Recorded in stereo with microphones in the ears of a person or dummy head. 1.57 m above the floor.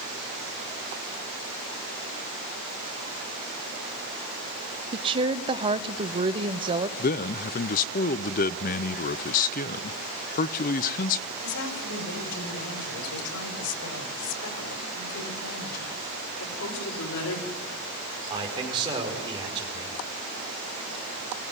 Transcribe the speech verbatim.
He cheered the heart of the worthy and zealot. Then, having despoiled the dead man-eater of his skin, Hercules henceforth... I think so, he answered him.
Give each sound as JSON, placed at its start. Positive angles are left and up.
{"t": 4.9, "sound": "a woman speaking", "side_deg": -25, "distance_m": 0.8}
{"t": 7.0, "sound": "a man speaking", "side_deg": 45, "distance_m": 0.5}
{"t": 11.4, "sound": "a woman speaking", "side_deg": 75, "distance_m": 4.0}
{"t": 16.4, "sound": "a woman speaking", "side_deg": 85, "distance_m": 6.5}
{"t": 18.3, "sound": "a man speaking", "side_deg": -25, "distance_m": 5.0}